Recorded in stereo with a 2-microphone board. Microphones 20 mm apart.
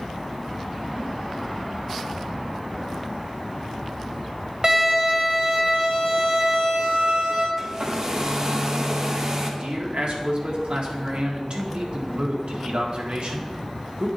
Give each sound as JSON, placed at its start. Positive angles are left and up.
{"t": 4.6, "sound": "a violin", "side_deg": -35, "distance_m": 1.8}
{"t": 7.6, "sound": "a hair dryer", "side_deg": -35, "distance_m": 1.0}
{"t": 9.6, "sound": "a man speaking", "side_deg": -70, "distance_m": 1.7}